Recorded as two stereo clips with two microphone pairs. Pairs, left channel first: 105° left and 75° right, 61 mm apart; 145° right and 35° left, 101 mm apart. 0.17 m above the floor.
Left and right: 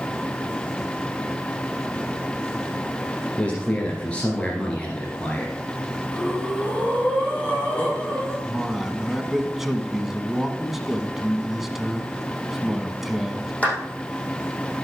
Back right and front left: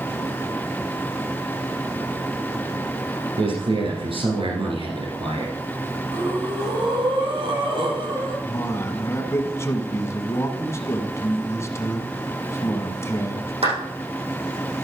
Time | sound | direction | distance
3.4 | a man speaking | 35° left | 2 m
6.1 | breathing | 40° left | 2.5 m
8.5 | a man speaking | 155° right | 1.2 m
13.6 | a clap | 35° left | 5.5 m